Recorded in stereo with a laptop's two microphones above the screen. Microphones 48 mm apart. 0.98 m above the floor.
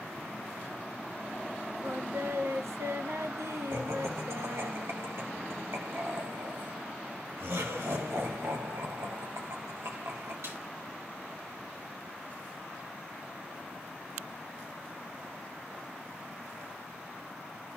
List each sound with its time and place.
1.8 s singing: 80° right, 0.8 m
3.7 s laughter: 65° right (ahead or behind), 2 m
10.4 s a snare drum: 65° right (ahead or behind), 4 m